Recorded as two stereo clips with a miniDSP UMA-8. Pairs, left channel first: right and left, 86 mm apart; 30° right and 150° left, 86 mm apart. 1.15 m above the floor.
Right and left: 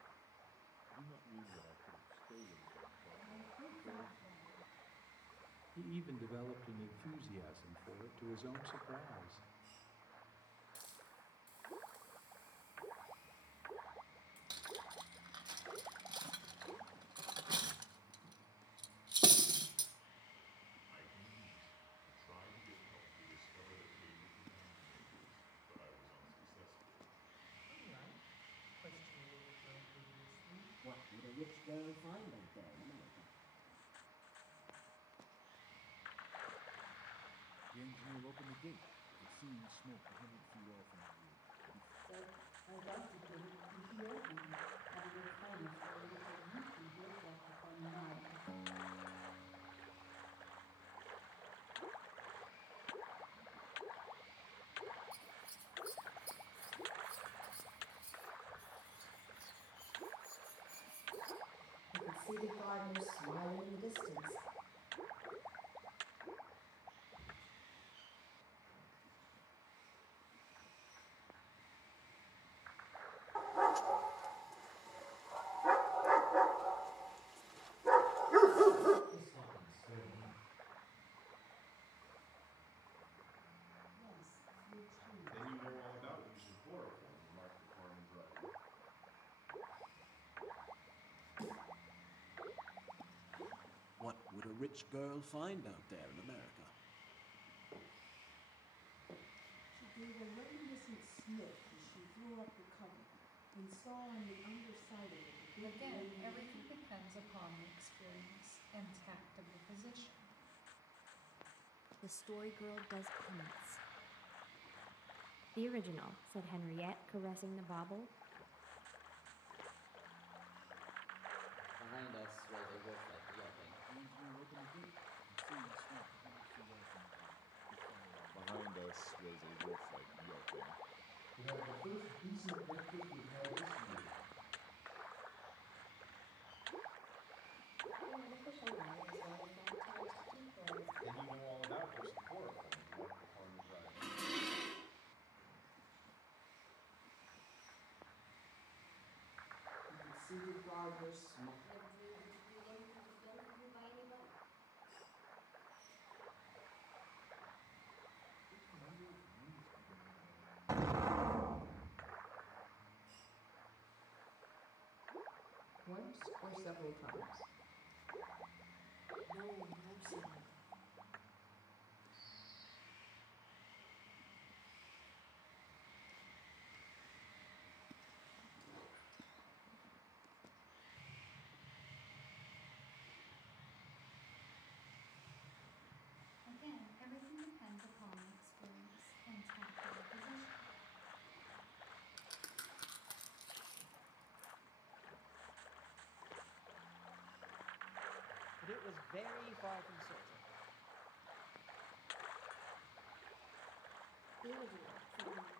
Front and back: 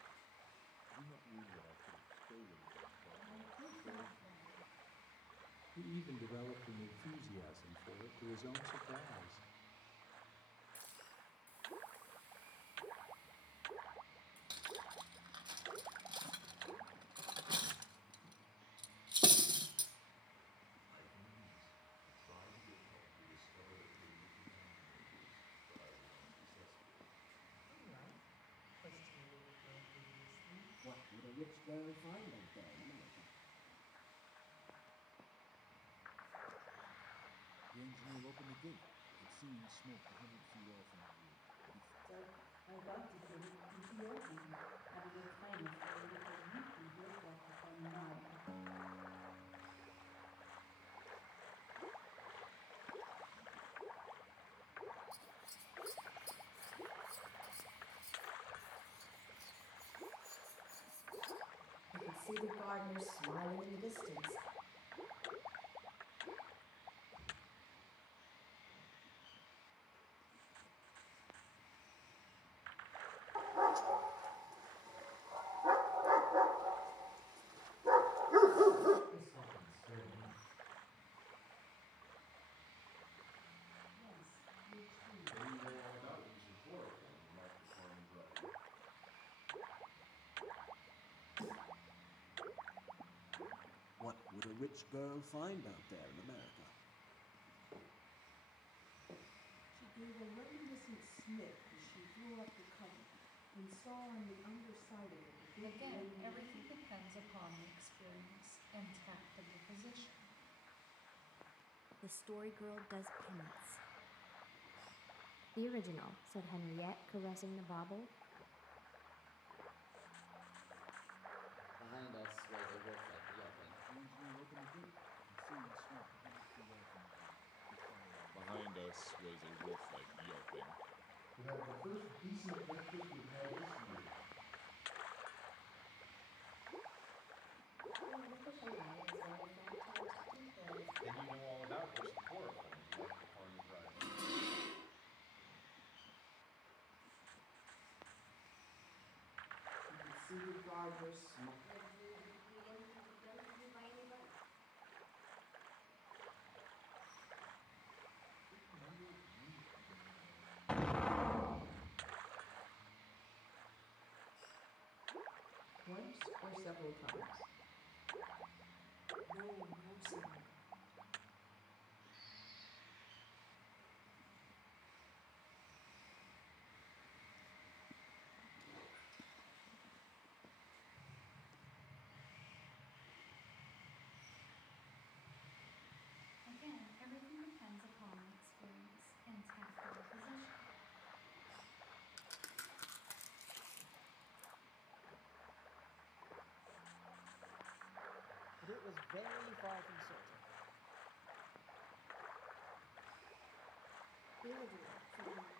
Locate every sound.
0.9 s a man speaking: 30° left, 0.9 m
3.2 s a woman speaking: 155° left, 7.5 m
5.8 s a man speaking: 15° left, 1.5 m
10.8 s a hiss: 100° right, 4.5 m
14.5 s cutlery clinking: 125° left, 0.9 m
20.9 s a man speaking: 170° left, 5 m
27.7 s a woman speaking: 15° left, 4.5 m
30.8 s a man speaking: 15° left, 1.7 m
37.7 s a man speaking: 160° left, 0.7 m
42.0 s a woman speaking: 60° right, 3 m
48.5 s a guitar: 155° right, 1.2 m
55.1 s scissors: 20° left, 2.5 m
61.9 s a woman speaking: 120° right, 4 m
67.2 s a cupboard door: 145° left, 4.5 m
73.3 s a dog barking: straight behind, 1.3 m
79.1 s a man speaking: 90° right, 8.5 m
84.0 s a woman speaking: 140° left, 5.5 m
85.3 s a man speaking: 175° left, 9 m
91.4 s a snare drum: 155° right, 9.5 m
94.0 s a man speaking: 10° right, 0.8 m
97.7 s footsteps: 135° left, 2.5 m; by 99.2 s 170° left, 2.5 m
99.7 s a woman speaking: 60° right, 6 m
105.6 s a woman speaking: 125° left, 3 m
112.0 s a woman speaking: 145° right, 0.6 m
115.6 s a woman speaking: 20° left, 0.8 m
121.8 s a man speaking: 10° right, 1.6 m
123.9 s a man speaking: 70° left, 1.3 m
128.3 s a man speaking: 120° right, 0.5 m
131.4 s a man speaking: 120° right, 6 m
138.1 s a woman speaking: straight behind, 2.5 m
141.0 s a man speaking: 115° right, 3 m
143.9 s dishes clattering: straight behind, 1.7 m
149.9 s a woman speaking: 135° right, 9.5 m
151.6 s a woman speaking: 110° right, 9.5 m
158.5 s a man speaking: 85° left, 2.5 m
160.7 s an explosion: 45° left, 0.8 m
165.9 s a woman speaking: 55° right, 5 m
169.3 s a woman speaking: 160° left, 2.5 m
172.1 s a bird: 120° right, 5.5 m
178.6 s a squeak: 65° right, 7 m
181.0 s tapping: 135° left, 4.5 m
186.4 s a woman speaking: 145° right, 5.5 m
192.2 s a crack: 80° right, 1.2 m
198.6 s a man speaking: 170° right, 0.7 m
204.4 s a woman speaking: 110° left, 1.7 m